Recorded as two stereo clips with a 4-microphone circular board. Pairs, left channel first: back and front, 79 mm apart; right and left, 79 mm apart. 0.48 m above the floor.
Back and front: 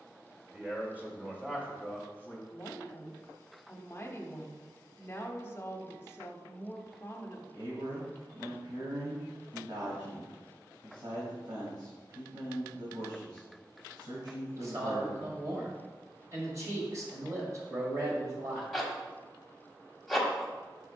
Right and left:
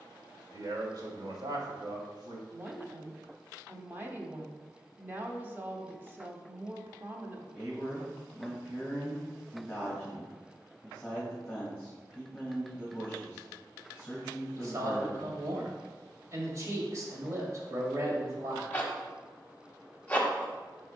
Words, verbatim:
The Arabs of North Africa with one hope, a mighty one, now resolved itself more prominently. Abraham went peering and dodging beside the fence, peeping into the bushes, searching for the saw become warm, and the cheeks and lips grow red with light.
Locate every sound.
0.5 s a man speaking: 65° left, 1.8 m; by 2.4 s 70° left, 3 m
2.5 s a woman speaking: 140° left, 0.9 m
7.5 s a man speaking: 15° right, 3 m
14.6 s a man speaking: 45° left, 1.9 m
18.7 s a zipper: 80° right, 1.1 m